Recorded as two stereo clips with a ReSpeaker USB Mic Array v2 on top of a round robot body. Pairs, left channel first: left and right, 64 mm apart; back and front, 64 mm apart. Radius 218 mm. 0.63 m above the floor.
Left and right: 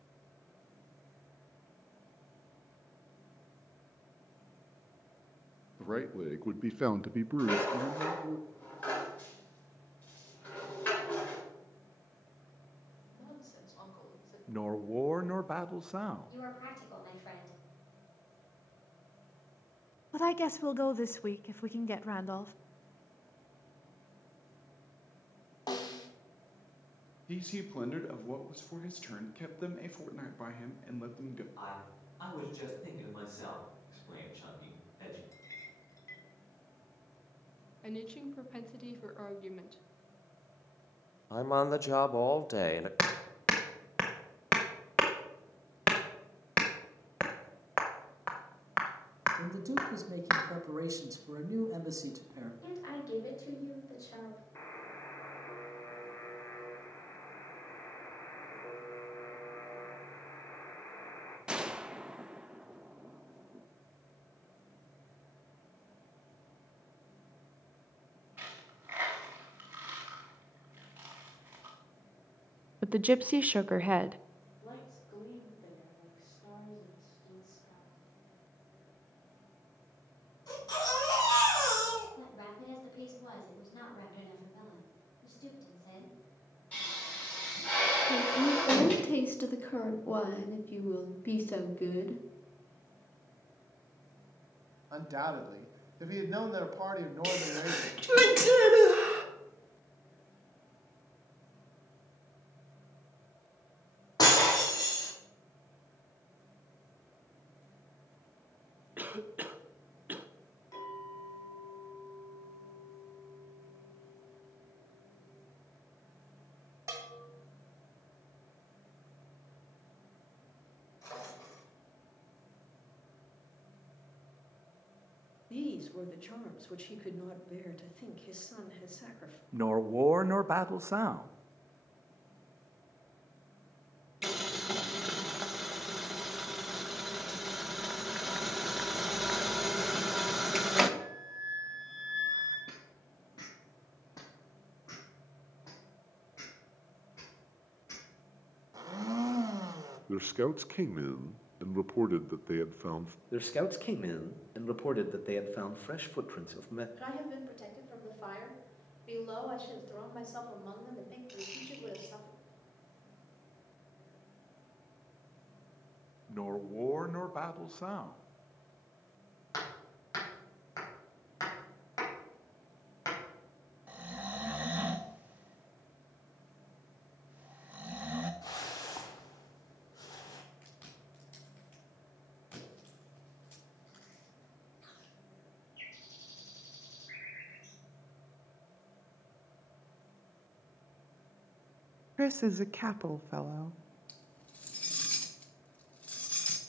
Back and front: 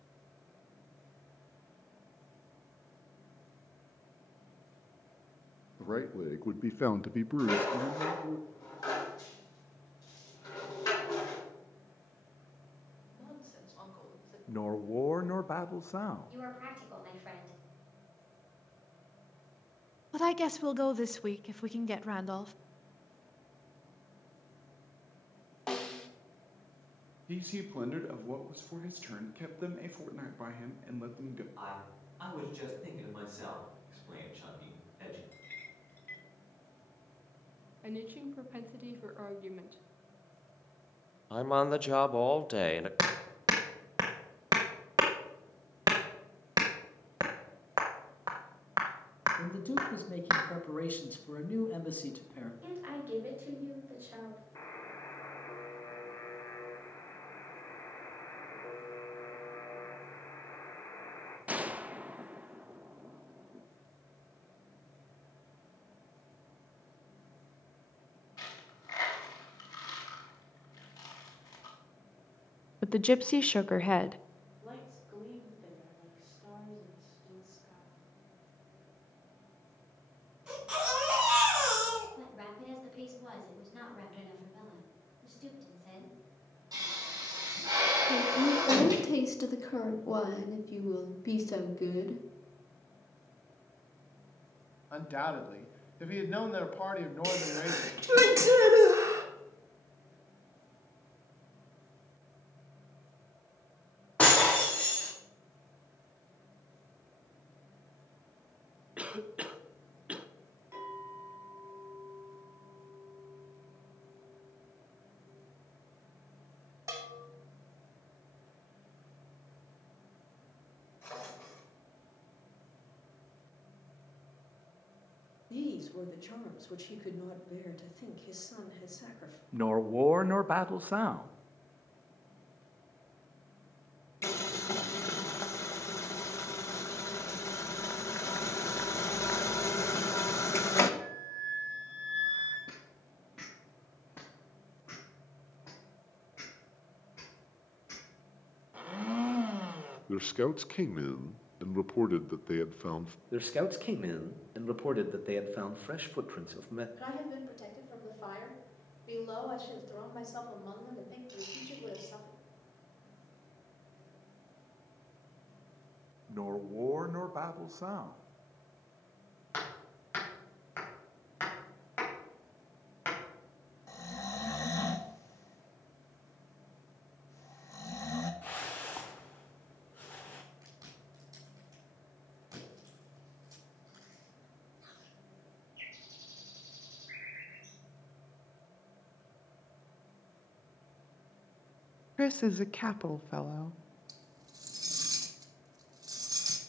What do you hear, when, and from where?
5.8 s a man speaking: 170° left, 0.9 m; by 8.4 s 35° right, 0.9 m
7.4 s a rattle: 155° left, 5 m
13.1 s a woman speaking: 110° left, 3.5 m
14.5 s a man speaking: 165° right, 0.6 m
16.3 s a woman speaking: 75° left, 4 m
20.1 s a woman speaking: 95° left, 0.6 m
25.7 s a snare drum: 100° left, 1.1 m
27.3 s a man speaking: 35° left, 1.2 m
31.6 s a man speaking: 70° left, 6.5 m
35.3 s a clink: 125° left, 1.6 m
37.8 s a woman speaking: 25° left, 1.2 m
41.3 s a man speaking: 110° left, 0.6 m
43.0 s hammering: 15° left, 0.6 m
49.4 s a man speaking: 115° right, 1.6 m
52.6 s a woman speaking: 60° left, 4 m
54.5 s a buzzer: 140° left, 1.8 m
61.5 s a gunshot: 30° right, 0.9 m
68.4 s a dropped coin: 150° right, 1.5 m
72.8 s a woman speaking: 130° right, 0.6 m
74.6 s a woman speaking: 90° left, 2.5 m
80.5 s a baby crying: 75° left, 5 m
82.2 s a woman speaking: 90° left, 6 m
86.7 s a pop: 25° left, 5 m
88.1 s a woman speaking: 150° left, 1.9 m
94.9 s a man speaking: 115° right, 1.4 m
97.2 s a sneeze: 10° right, 1.5 m
104.2 s breaking glass: 110° left, 3 m
109.0 s a cough: 55° right, 1.2 m
110.7 s a clink: 55° left, 5 m
116.9 s a bell: 40° right, 1.1 m
121.0 s a drawer: 125° left, 6 m
125.5 s a woman speaking: 165° left, 1.9 m
129.5 s a man speaking: 55° right, 0.7 m
134.2 s boiling: 175° right, 1.3 m
141.0 s a flute: 25° right, 0.5 m
142.7 s footsteps: straight ahead, 0.8 m; by 148.0 s 135° left, 5.5 m
148.7 s a blender: 65° right, 0.9 m
150.1 s a man speaking: 120° right, 0.5 m
153.3 s a man speaking: 45° left, 1.3 m
157.0 s a woman speaking: 160° left, 3.5 m
161.3 s a rattle: straight ahead, 3 m
166.3 s a man speaking: 15° left, 0.9 m
169.5 s hammering: 125° left, 4 m
173.9 s snoring: 150° right, 1.4 m
178.4 s a whoosh: 115° left, 0.5 m
180.6 s chewing: 30° left, 7 m
185.8 s a bird: 50° left, 5 m
192.2 s a woman speaking: 120° right, 0.6 m
194.1 s cutlery clinking: 20° left, 1.1 m